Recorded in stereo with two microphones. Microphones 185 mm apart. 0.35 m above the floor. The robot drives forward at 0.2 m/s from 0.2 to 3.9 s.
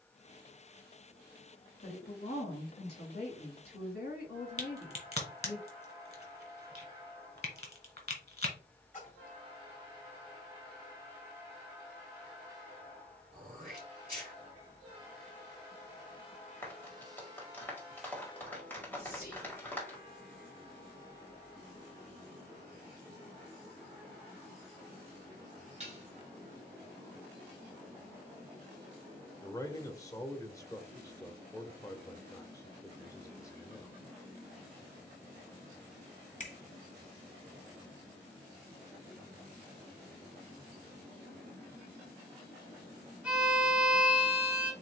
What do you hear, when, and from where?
1.8 s a woman speaking: 65° left (ahead or behind), 1.9 m; by 5.6 s 60° left (ahead or behind), 1.9 m
4.6 s a crack: 35° left (ahead or behind), 1.6 m
8.9 s a splash: 40° left (ahead or behind), 1.9 m
13.3 s throat clearing: 45° right (ahead or behind), 3 m
16.6 s a clap: 10° left (ahead or behind), 1.7 m
19.0 s whispering: 50° left (ahead or behind), 3.5 m
25.8 s dishes clattering: 40° right (ahead or behind), 1.4 m
29.4 s a man speaking: 20° left (ahead or behind), 0.8 m
36.4 s a finger snap: 40° left (ahead or behind), 1.3 m
43.2 s a violin: 5° right (ahead or behind), 1.6 m